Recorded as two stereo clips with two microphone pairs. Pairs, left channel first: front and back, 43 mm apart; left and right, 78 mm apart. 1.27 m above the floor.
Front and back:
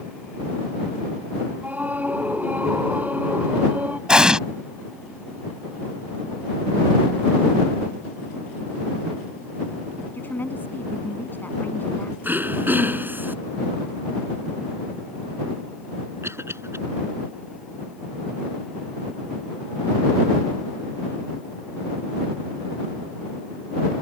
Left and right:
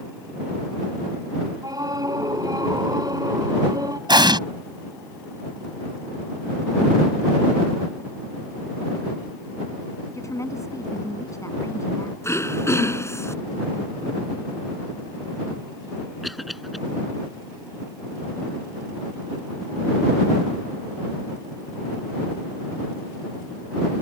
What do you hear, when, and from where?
1.6 s a scream: 130° right
4.1 s an explosion: 110° right
10.1 s a woman speaking: 40° left
12.2 s throat clearing: 140° left
16.2 s a cough: straight behind